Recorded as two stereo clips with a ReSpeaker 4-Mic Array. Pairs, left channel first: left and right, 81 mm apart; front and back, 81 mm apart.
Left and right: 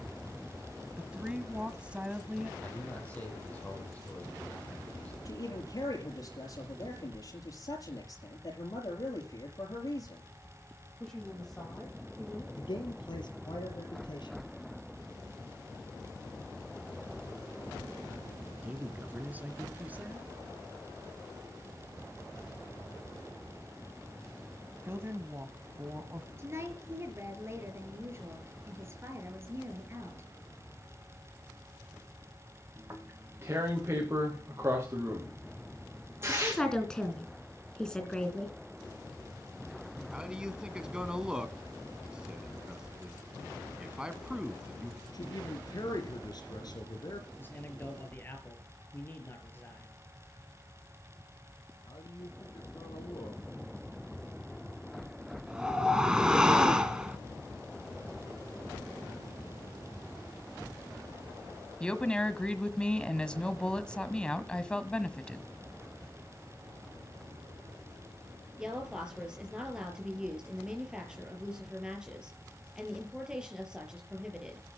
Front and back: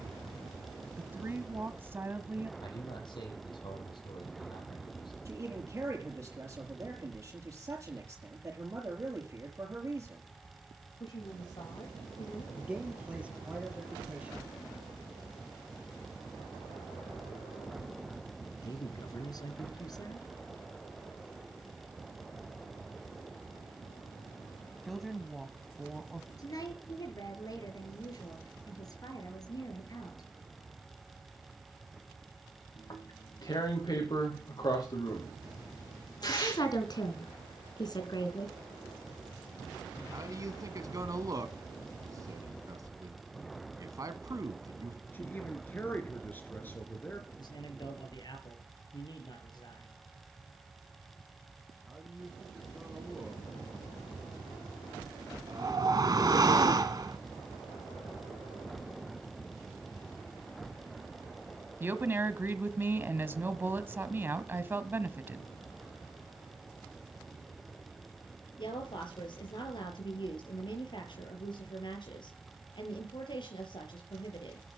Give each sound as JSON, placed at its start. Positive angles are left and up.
{"t": 1.0, "sound": "a woman speaking", "azimuth_deg": -155, "distance_m": 1.3}
{"t": 2.6, "sound": "a man speaking", "azimuth_deg": 20, "distance_m": 8.0}
{"t": 5.2, "sound": "a man speaking", "azimuth_deg": 125, "distance_m": 5.5}
{"t": 11.0, "sound": "a woman speaking", "azimuth_deg": 10, "distance_m": 7.5}
{"t": 12.6, "sound": "a man speaking", "azimuth_deg": 105, "distance_m": 4.5}
{"t": 18.6, "sound": "a woman speaking", "azimuth_deg": -25, "distance_m": 2.0}
{"t": 24.8, "sound": "a woman speaking", "azimuth_deg": -90, "distance_m": 1.1}
{"t": 26.4, "sound": "a woman speaking", "azimuth_deg": -35, "distance_m": 4.5}
{"t": 32.8, "sound": "tearing paper", "azimuth_deg": -30, "distance_m": 6.5}
{"t": 36.2, "sound": "a woman speaking", "azimuth_deg": 10, "distance_m": 3.0}
{"t": 40.1, "sound": "a man speaking", "azimuth_deg": -165, "distance_m": 1.5}
{"t": 45.1, "sound": "a man speaking", "azimuth_deg": 65, "distance_m": 2.5}
{"t": 47.4, "sound": "a man speaking", "azimuth_deg": 25, "distance_m": 4.5}
{"t": 51.8, "sound": "a man speaking", "azimuth_deg": 100, "distance_m": 2.5}
{"t": 55.5, "sound": "a whoosh", "azimuth_deg": -170, "distance_m": 1.6}
{"t": 61.8, "sound": "a woman speaking", "azimuth_deg": 155, "distance_m": 1.2}
{"t": 68.6, "sound": "a woman speaking", "azimuth_deg": -10, "distance_m": 5.5}